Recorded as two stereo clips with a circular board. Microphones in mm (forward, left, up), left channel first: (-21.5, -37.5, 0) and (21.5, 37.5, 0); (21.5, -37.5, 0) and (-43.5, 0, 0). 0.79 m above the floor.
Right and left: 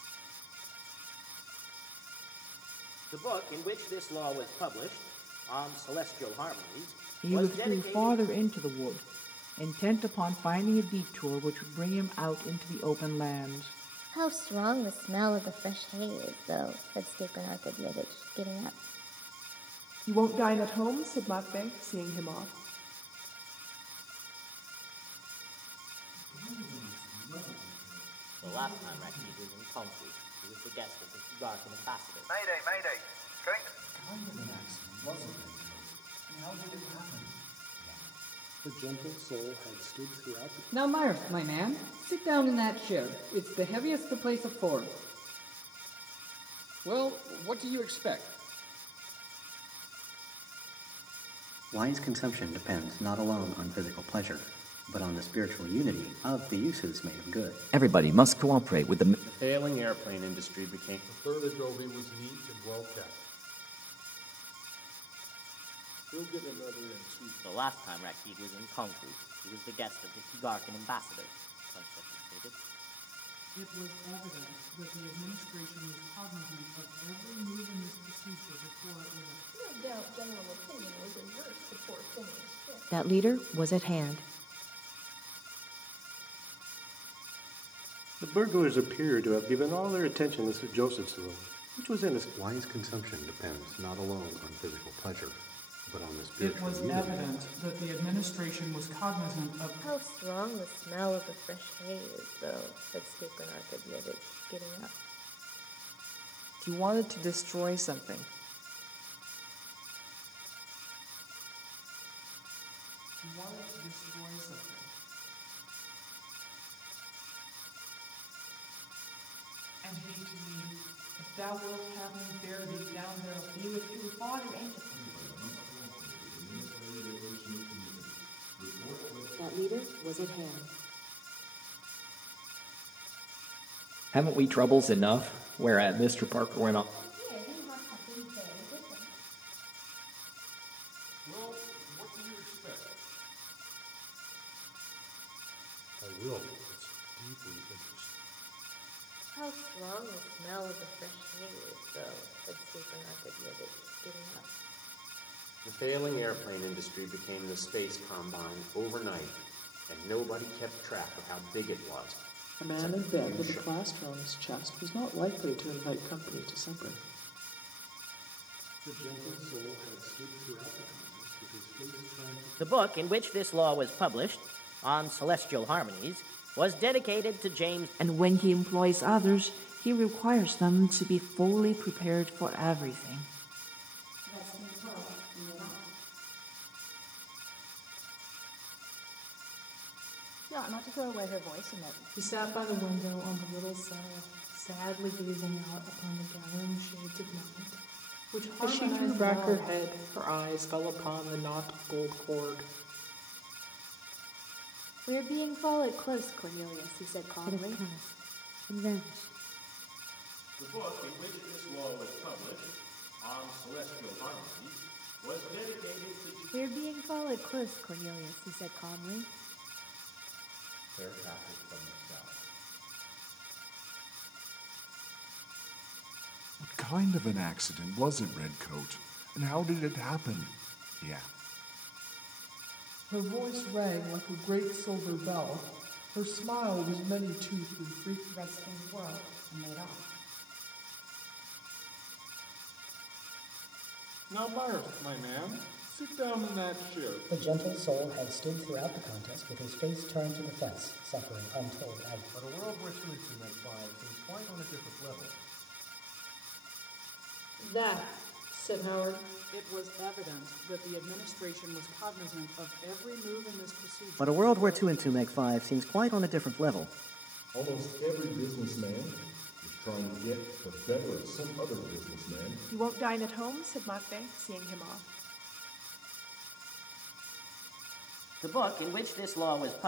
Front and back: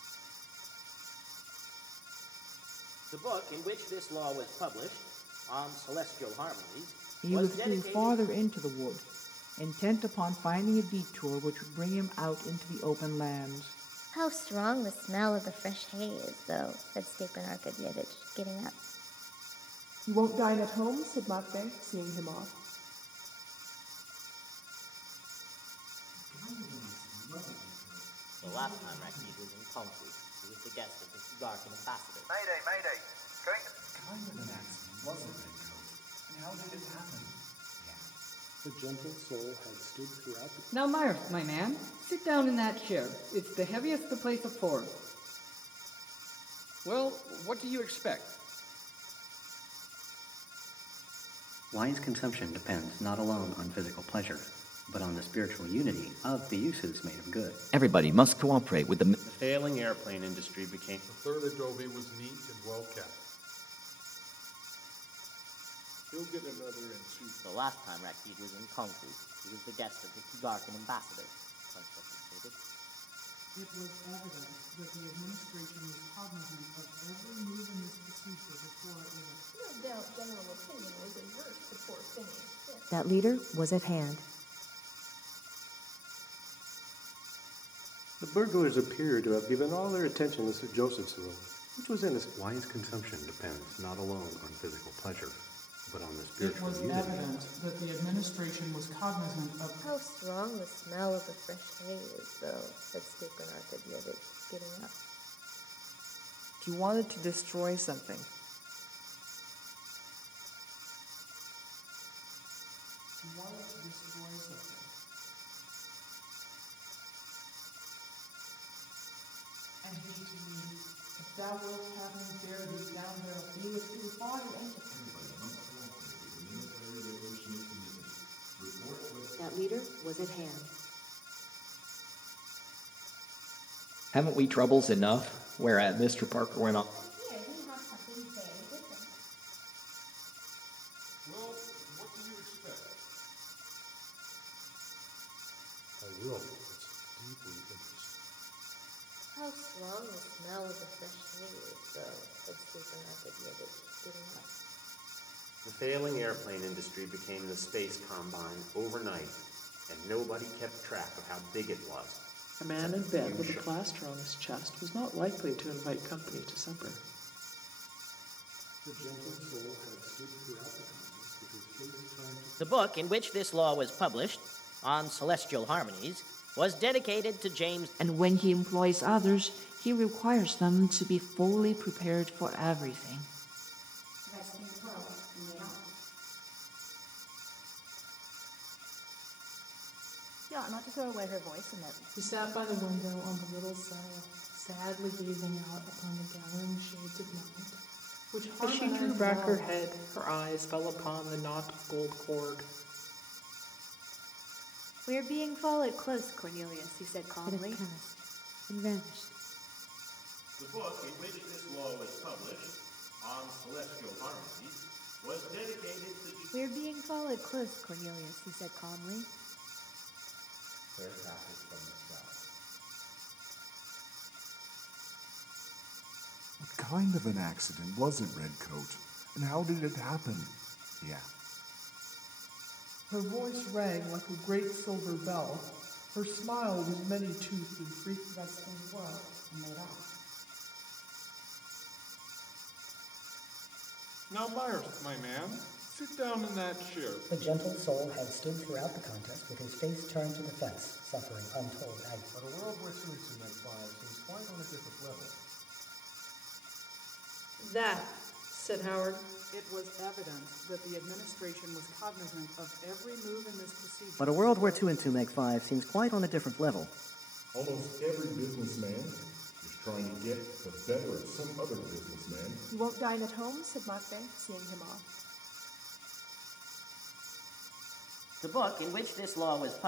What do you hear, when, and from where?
3.1 s a man speaking: 170° right, 1.7 m
7.2 s a woman speaking: 75° right, 0.7 m
14.1 s a woman speaking: 50° left, 0.7 m
20.1 s a woman speaking: 155° left, 1.3 m
26.1 s a man speaking: 130° right, 9 m
28.4 s a man speaking: 25° left, 1.7 m
32.3 s a man speaking: 175° right, 1.3 m
33.8 s a man speaking: 150° right, 5.5 m
38.6 s a man speaking: 105° left, 2 m
40.7 s a man speaking: 80° left, 1.6 m
46.9 s a man speaking: 40° left, 1.0 m
51.7 s a man speaking: 30° left, 1.4 m
57.7 s a man speaking: 90° left, 0.5 m
59.2 s a man speaking: 80° left, 1.6 m
61.1 s a man speaking: 120° right, 2.5 m
66.1 s a man speaking: 140° right, 2.0 m
67.4 s a man speaking: straight behind, 0.9 m
73.5 s a woman speaking: 105° left, 6.5 m
79.5 s a woman speaking: 100° left, 4.5 m
82.9 s a woman speaking: 50° right, 0.5 m
88.2 s a man speaking: 5° left, 1.1 m
92.4 s a man speaking: 30° left, 1.7 m
96.4 s a woman speaking: 115° left, 5.5 m
99.8 s a woman speaking: 60° right, 1.1 m
106.6 s a woman speaking: 100° left, 0.8 m
113.2 s a woman speaking: 155° left, 5.5 m
119.8 s a woman speaking: 135° left, 6.5 m
123.5 s a woman speaking: 160° left, 5.5 m
124.9 s a man speaking: 140° right, 8.5 m
129.4 s a woman speaking: 45° left, 2.5 m
134.1 s a man speaking: 30° left, 0.8 m
136.9 s a woman speaking: 150° right, 4.5 m
141.2 s a man speaking: 125° left, 5 m
146.0 s a man speaking: 115° left, 3 m
149.3 s a woman speaking: 165° left, 2.5 m
155.7 s a man speaking: 160° right, 2.5 m
162.6 s a woman speaking: 130° right, 1.7 m
168.8 s a man speaking: 100° left, 6.5 m
172.6 s a man speaking: 60° left, 0.6 m
178.0 s a woman speaking: 90° left, 0.8 m
184.3 s a woman speaking: 155° right, 10 m
190.5 s a woman speaking: 155° right, 1.2 m
192.2 s a woman speaking: 175° right, 3.5 m
198.6 s a woman speaking: 30° left, 1.8 m
205.1 s a woman speaking: 100° right, 1.3 m
207.5 s a woman speaking: 55° left, 0.8 m
210.6 s a man speaking: 160° right, 7.5 m
216.5 s a woman speaking: 105° left, 0.9 m
221.0 s a man speaking: 165° left, 4.5 m
226.6 s a man speaking: 155° left, 1.0 m
233.1 s a woman speaking: 80° left, 3.5 m
238.3 s a woman speaking: 145° left, 3.5 m
244.3 s a man speaking: 60° left, 2.5 m
247.3 s a man speaking: 35° left, 3 m
252.3 s a man speaking: 170° left, 4 m
257.6 s a woman speaking: 115° right, 2.5 m
259.5 s a woman speaking: 95° left, 2 m
264.2 s a man speaking: 15° left, 0.6 m
267.5 s a man speaking: 150° right, 3.5 m
272.7 s a woman speaking: 135° left, 1.3 m
278.4 s a man speaking: 75° right, 1.3 m